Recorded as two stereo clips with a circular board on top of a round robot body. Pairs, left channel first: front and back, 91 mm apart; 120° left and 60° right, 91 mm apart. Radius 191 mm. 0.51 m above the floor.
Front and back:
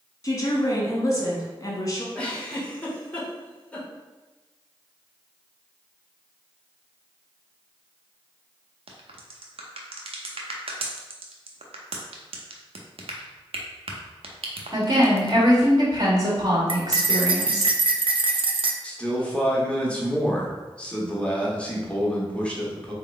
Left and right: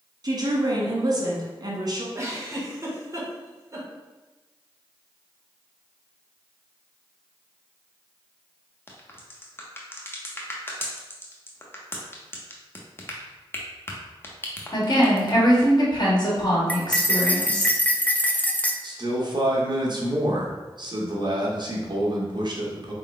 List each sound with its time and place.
0.2 s a woman speaking: 40° right, 1.4 m
2.1 s a giggle: 70° right, 1.3 m
8.9 s a crack: 175° right, 0.7 m
14.7 s a woman speaking: 140° left, 1.6 m
16.7 s cutlery clinking: 165° right, 0.5 m
18.8 s a man speaking: 75° right, 1.2 m